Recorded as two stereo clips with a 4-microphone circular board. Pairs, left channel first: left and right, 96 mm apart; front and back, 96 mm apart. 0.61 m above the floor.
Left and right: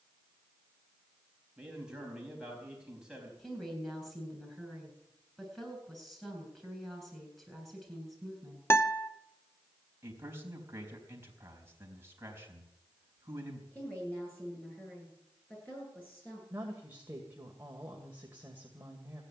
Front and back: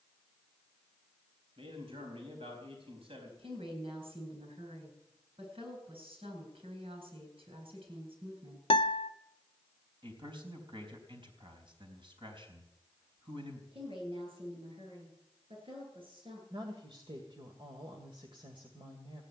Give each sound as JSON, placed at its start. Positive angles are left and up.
{"t": 1.6, "sound": "a man speaking", "azimuth_deg": -175, "distance_m": 4.5}
{"t": 3.4, "sound": "a woman speaking", "azimuth_deg": 175, "distance_m": 8.0}
{"t": 8.7, "sound": "a guitar", "azimuth_deg": 25, "distance_m": 0.8}
{"t": 10.0, "sound": "a man speaking", "azimuth_deg": -155, "distance_m": 4.0}
{"t": 13.7, "sound": "a woman speaking", "azimuth_deg": 160, "distance_m": 9.5}
{"t": 16.5, "sound": "a woman speaking", "azimuth_deg": -160, "distance_m": 2.0}